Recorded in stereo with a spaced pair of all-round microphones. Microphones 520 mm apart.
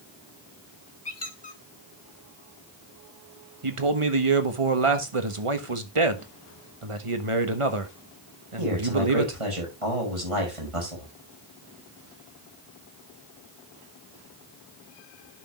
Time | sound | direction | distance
1.1 | a squeak | 50° left (ahead or behind) | 1.3 m
3.6 | a man speaking | 75° right (ahead or behind) | 1.4 m
8.6 | a man speaking | 80° right | 5 m